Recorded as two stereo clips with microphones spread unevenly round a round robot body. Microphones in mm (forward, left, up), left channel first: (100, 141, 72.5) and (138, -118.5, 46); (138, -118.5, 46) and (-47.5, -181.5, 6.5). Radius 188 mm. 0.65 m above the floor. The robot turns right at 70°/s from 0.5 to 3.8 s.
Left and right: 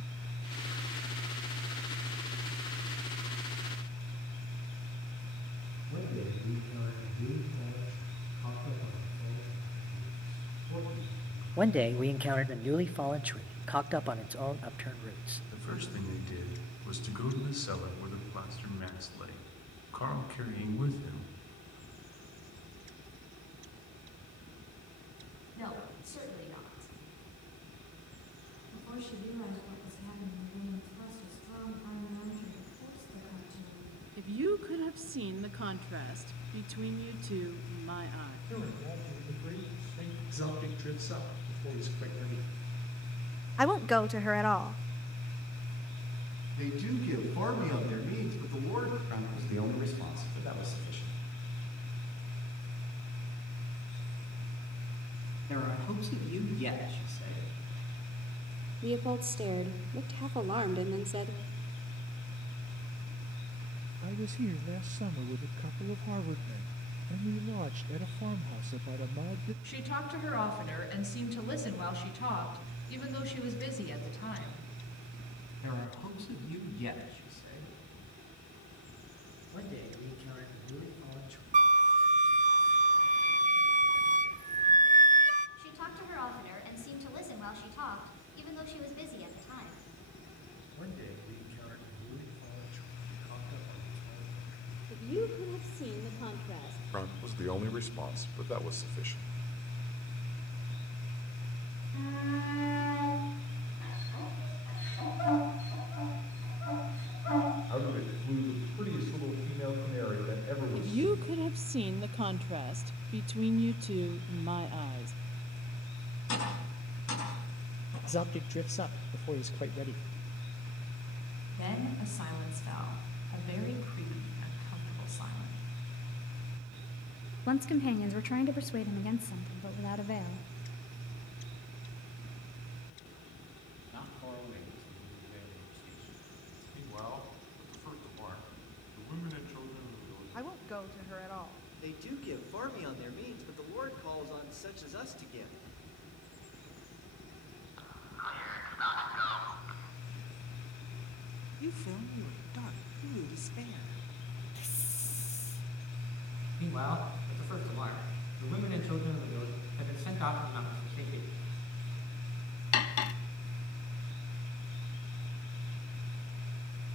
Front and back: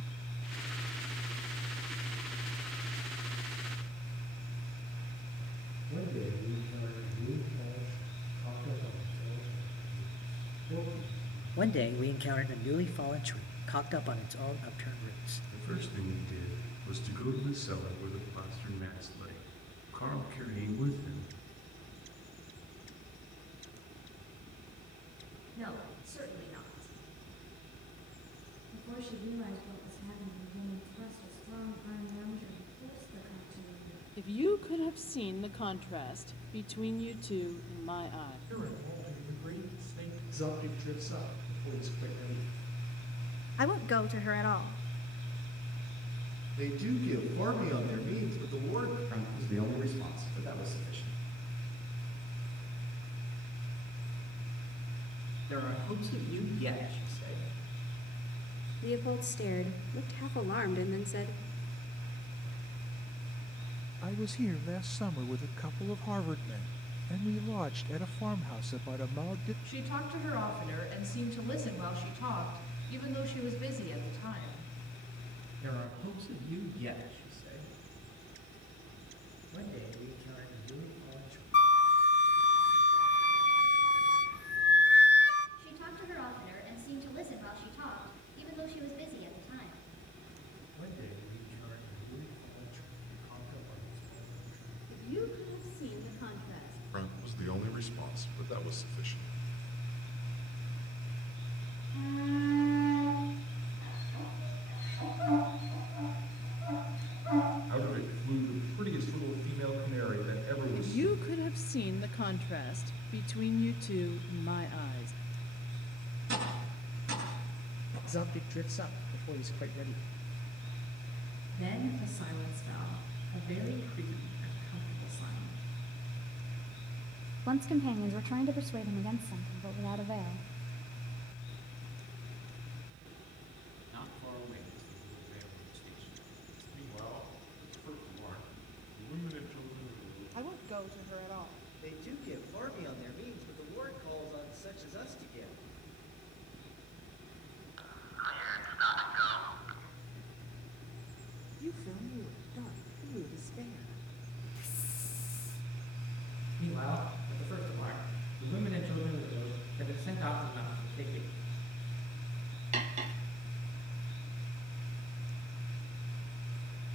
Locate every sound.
5.9 s a man speaking: 130° left, 6.5 m
11.6 s a man speaking: straight ahead, 1.3 m
15.5 s a man speaking: 75° left, 4.5 m
25.6 s a woman speaking: 115° left, 8 m
28.7 s a woman speaking: 110° left, 8 m
34.2 s a woman speaking: 50° right, 1.4 m
38.5 s a man speaking: 165° left, 4.5 m
40.3 s a man speaking: 60° left, 9.5 m
43.6 s a woman speaking: 5° left, 0.8 m
46.6 s a man speaking: 140° left, 6.5 m
49.1 s a man speaking: 110° left, 4 m
55.5 s a man speaking: 35° left, 7 m
58.8 s a woman speaking: 15° right, 2 m
64.0 s a man speaking: 85° right, 0.6 m
69.6 s a woman speaking: 50° left, 5.5 m
75.6 s a man speaking: 135° left, 5 m
79.5 s a man speaking: 65° left, 7.5 m
81.5 s a flute: 15° right, 0.7 m
85.6 s a woman speaking: 80° left, 6 m
90.8 s a man speaking: 55° left, 5.5 m
94.9 s a woman speaking: 30° left, 2.5 m
96.9 s a man speaking: 15° left, 3 m
101.9 s a shout: 60° left, 9 m
107.7 s a man speaking: 175° left, 3.5 m
110.8 s a woman speaking: 20° right, 1.2 m
116.3 s tapping: 140° left, 9 m
118.1 s a man speaking: 40° left, 1.0 m
121.5 s a woman speaking: 80° left, 5.5 m
127.5 s a woman speaking: 150° left, 0.9 m
133.9 s a man speaking: 165° left, 4 m
136.7 s a man speaking: 95° left, 5 m
140.3 s a woman speaking: 170° right, 1.2 m
141.8 s a man speaking: 80° left, 3 m
147.8 s a man speaking: straight behind, 4 m
151.6 s a woman speaking: 105° left, 1.5 m
154.6 s a hiss: 30° left, 1.5 m
156.6 s a man speaking: 95° left, 6 m
162.7 s cutlery clinking: 140° left, 0.5 m